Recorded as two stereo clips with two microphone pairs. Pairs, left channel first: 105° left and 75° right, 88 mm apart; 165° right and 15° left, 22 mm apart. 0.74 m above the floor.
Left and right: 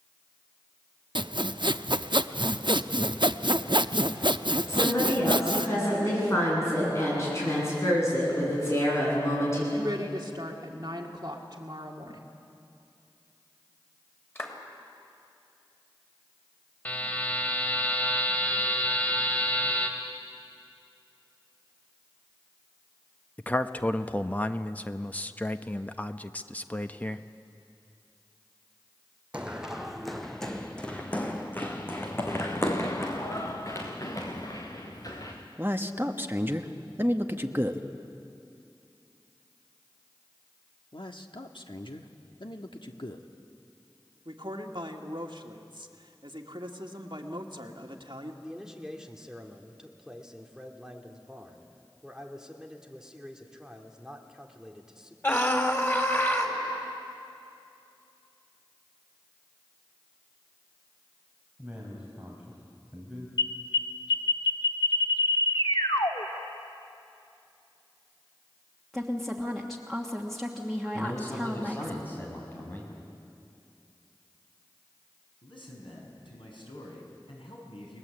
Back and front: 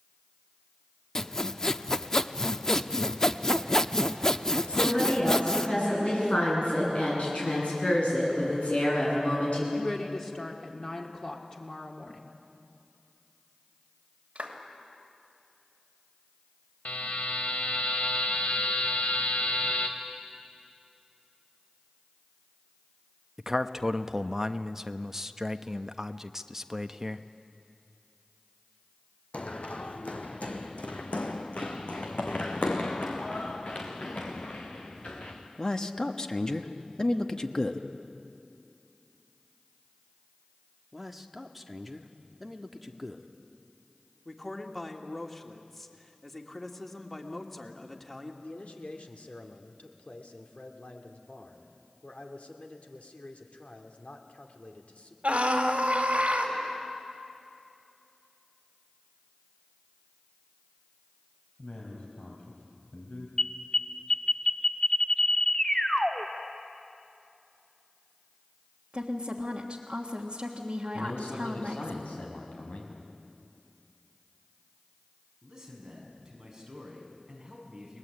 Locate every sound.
1.1 s sawing: 100° right, 0.6 m
4.7 s a woman speaking: 165° left, 10 m
9.7 s a woman speaking: 110° right, 1.9 m
14.3 s a clap: 40° left, 3 m
16.9 s a buzzer: 175° left, 1.9 m
23.4 s a man speaking: 50° left, 0.6 m
29.3 s running footsteps: 150° right, 1.8 m; by 35.3 s 150° left, 4 m
35.6 s a man speaking: 125° right, 1.1 m
40.9 s a man speaking: 100° left, 1.4 m
44.2 s a man speaking: 85° right, 1.8 m
48.4 s a man speaking: 155° right, 2 m
55.2 s a scream: 40° left, 3.5 m
61.6 s a man speaking: 150° right, 4 m
63.4 s an alarm: 135° left, 1.1 m
68.9 s a woman speaking: 15° left, 1.4 m
70.9 s a man speaking: 170° left, 6 m
75.4 s a man speaking: 85° left, 6 m